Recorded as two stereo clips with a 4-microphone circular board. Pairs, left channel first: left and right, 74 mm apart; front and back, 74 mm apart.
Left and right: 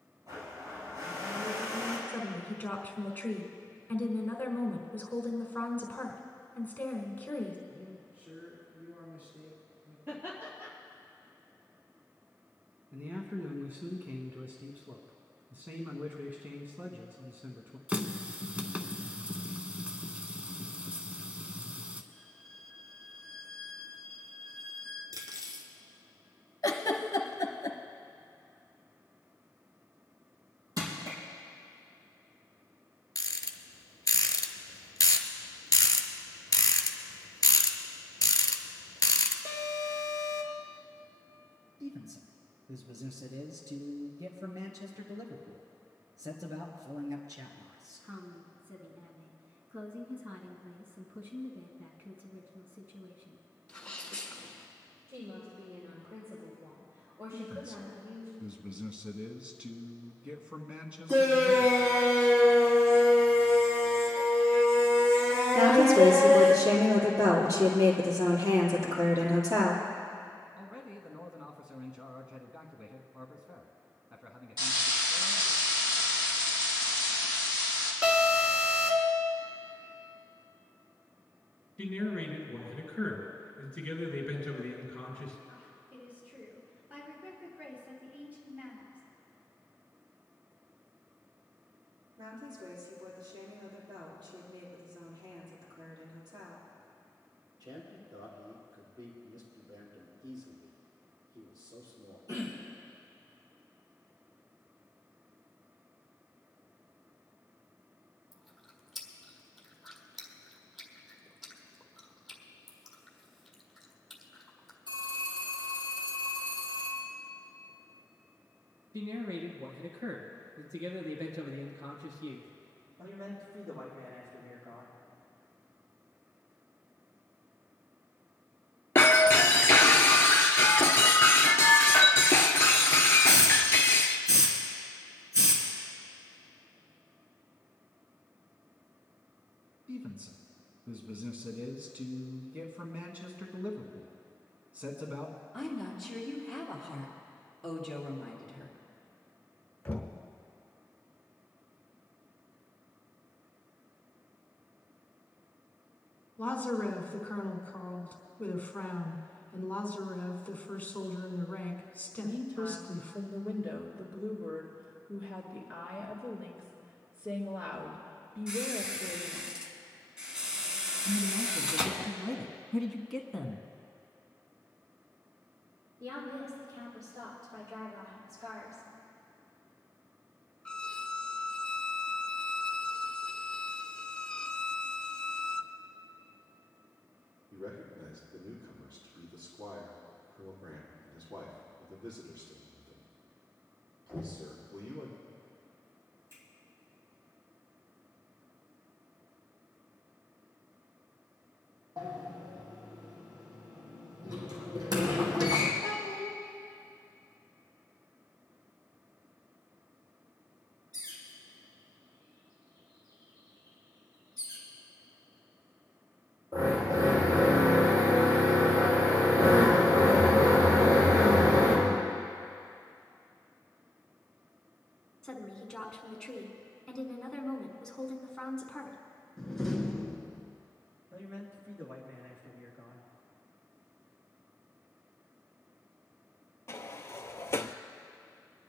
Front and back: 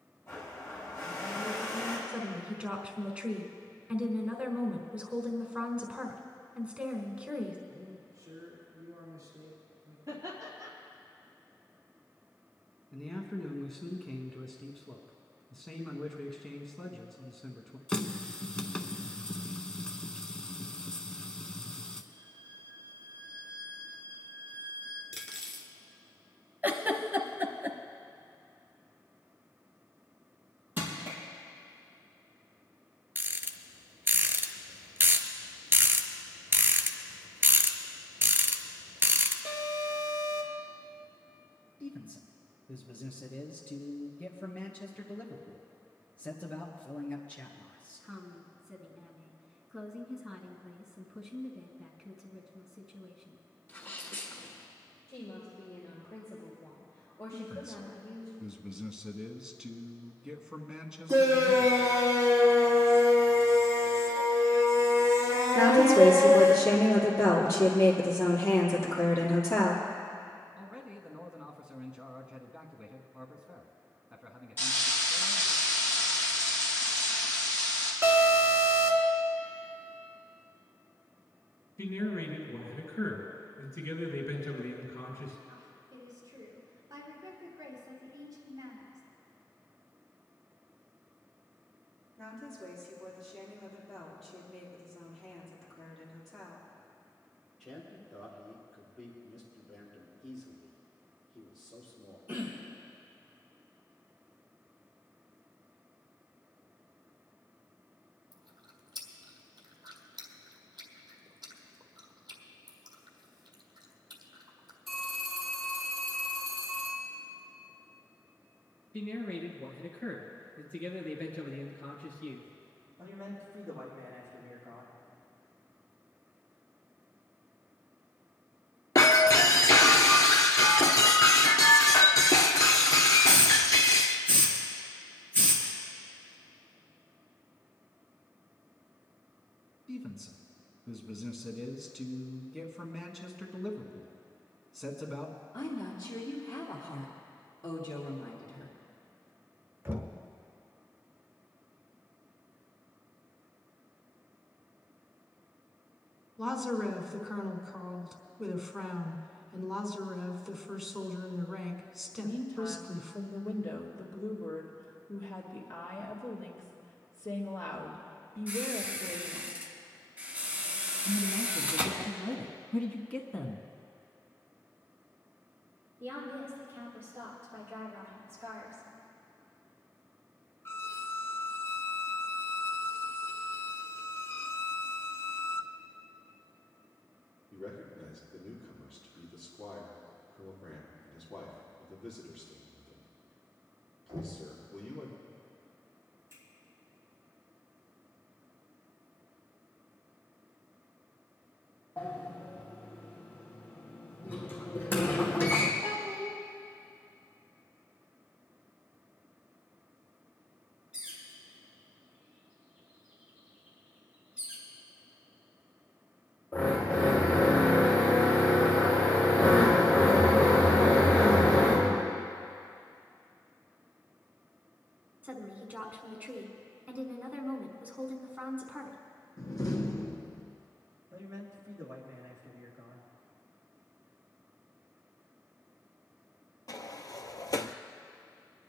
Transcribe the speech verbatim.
Suddenly he dropped from the tree, and in another moment was holding the fronds apart and staring curiously. Sir, you are mistaken. In the afternoon, we soon came to a steep slope, the same on which we exchanged sledges on December twentieth. Stevenson, whose business it is to get from Manchester to Liverpool, sets about filling up chat moss. Hum, said the Abbé, closing his hiding place and pushing the bed back to its original situation. She must be an unprincipled one, or she could not have used... Whose business it is to get from Manchester... Found his waist aboard the chamois leather belt which he had made with his own hands at the Clarendon Hotel. He narrated what had occurred, and together they bent over the unconscious. It is true. I regret the grace of the ancient manners. Round his waist he wore the chamois leather belt which he had made with his own hands at the Clarendon Hotel. Champion thought he could beat Mister Bantam easily. He was so small. He narrated what had occurred, and together they bent over the unconscious youth. Are you meant to free the white man after mere God? Stevenson, whose business it is to get from Manchester to Liverpool, sets about... I'm not sure you have a heart, Ojo reminded her. Lazarev, the colonel called with a frown, and Lazarev, the first soldier in the rank, stepped briskly from the window. The bluebird, who had the eye of the lynx, sang aloud, "Beware of flames." Where did you get them? Beyond this, the camp was stopped by Dragon and Scars. He recognized the newcomers to be the squire, Colonel Grant, and his wife, with a visitor staying with them. Please, sir, will you... Un- Suddenly he dropped from the tree, and in another moment was holding the fronds apart. Well, you meant to free the white man after we are gone.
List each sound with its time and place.
0.3 s a blender: 55° right, 5.5 m
2.1 s a woman speaking: 120° left, 1.2 m
7.7 s a man speaking: 155° right, 3 m
10.1 s laughter: 145° right, 3.5 m
12.9 s a man speaking: 80° right, 1.1 m
17.9 s a running tap: 55° right, 0.7 m
22.1 s a violin: straight behind, 3 m
25.1 s cutlery clinking: 85° right, 1.3 m
26.6 s a giggle: 120° left, 1.0 m
30.8 s crushing: 115° right, 3.5 m
33.1 s a rattle: 120° left, 0.8 m
39.5 s an alarm: 130° right, 1.7 m
41.8 s a man speaking: 65° right, 2.0 m
48.0 s a woman speaking: 100° right, 1.6 m
53.7 s a sneeze: 25° left, 1.9 m
55.1 s a woman speaking: 50° right, 4 m
57.3 s a man speaking: 115° right, 1.1 m
61.1 s a shout: 140° right, 3.5 m
65.5 s a woman speaking: 50° right, 3 m
70.6 s a man speaking: 130° right, 1.0 m
74.6 s frying: 65° right, 3.5 m
78.0 s an alarm: 150° right, 1.6 m
81.8 s a man speaking: 20° left, 2.5 m
85.5 s a woman speaking: 155° right, 3.5 m
92.2 s a woman speaking: 90° right, 4.5 m
97.6 s a man speaking: 85° right, 4 m
102.3 s throat clearing: 120° right, 3.5 m
108.3 s chewing: straight behind, 1.5 m
114.9 s a phone ringing: 90° right, 3.5 m
118.9 s a man speaking: 65° right, 2.5 m
123.0 s a man speaking: 125° right, 5 m
128.9 s breaking glass: 35° left, 1.1 m
133.2 s a hiss: 60° right, 2.5 m
139.9 s a man speaking: 90° right, 1.3 m
145.5 s a woman speaking: straight ahead, 2 m
149.8 s knocking: 145° left, 1.2 m
156.4 s a woman speaking: 95° left, 1.3 m
162.2 s a woman speaking: 30° right, 2.5 m
168.5 s a squeak: 150° right, 1.0 m
171.1 s a man speaking: straight ahead, 1.1 m
176.0 s a woman speaking: 120° right, 5.5 m
180.7 s a violin: 20° left, 0.6 m
187.5 s a man speaking: 85° right, 4.5 m
194.1 s knocking: 145° right, 5.5 m
196.3 s a finger snap: 135° right, 4 m
202.0 s a sliding door: 65° right, 2.5 m
205.8 s a child speaking: 110° right, 3 m
210.9 s a bird: 105° right, 4.5 m
216.5 s a drill: 65° right, 5.5 m
225.2 s a woman speaking: 155° left, 1.4 m
229.4 s a door slam: 5° left, 1.3 m
231.1 s a man speaking: 140° right, 2.5 m
236.7 s a sliding door: 35° left, 0.6 m